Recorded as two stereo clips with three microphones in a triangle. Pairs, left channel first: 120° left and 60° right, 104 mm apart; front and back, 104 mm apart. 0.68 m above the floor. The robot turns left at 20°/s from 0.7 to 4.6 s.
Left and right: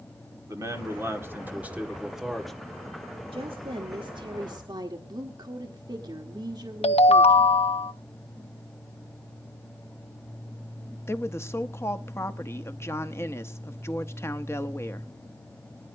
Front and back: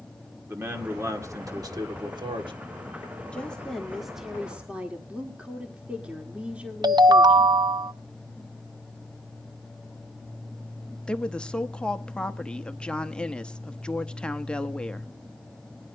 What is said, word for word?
The man relapsed into a state of lethargy. Just then Miss Terry spied a blue-coated figure leisurely approaching. They were the so-called property of John Ennis of Georgetown, Delaware.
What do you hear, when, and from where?
0.5 s a man speaking: 115° right, 2 m; by 2.5 s 150° right, 2 m
3.3 s a woman speaking: 80° right, 1.6 m; by 7.5 s 105° right, 1.6 m
6.8 s a ringtone: 130° left, 0.5 m
11.1 s a woman speaking: 75° left, 0.8 m